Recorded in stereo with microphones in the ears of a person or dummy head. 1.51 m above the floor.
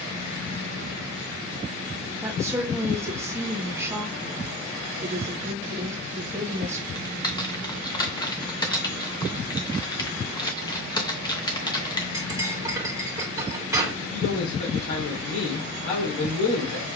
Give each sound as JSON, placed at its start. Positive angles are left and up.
{"t": 2.2, "sound": "a woman speaking", "side_deg": -10, "distance_m": 1.2}
{"t": 7.0, "sound": "typing on a keyboard", "side_deg": 25, "distance_m": 0.8}
{"t": 12.1, "sound": "cutlery clinking", "side_deg": -15, "distance_m": 1.7}
{"t": 14.0, "sound": "a man speaking", "side_deg": 90, "distance_m": 1.7}